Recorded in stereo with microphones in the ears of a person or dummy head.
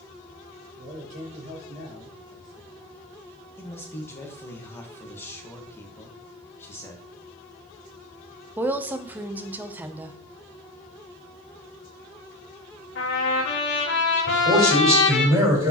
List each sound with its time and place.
0.8 s a man speaking: 45° right (ahead or behind), 3.5 m
3.6 s a man speaking: 15° left (ahead or behind), 1.2 m
8.6 s a woman speaking: 10° right (ahead or behind), 0.5 m
12.9 s a trumpet: 60° left (ahead or behind), 2 m
14.3 s a man speaking: 15° right (ahead or behind), 4 m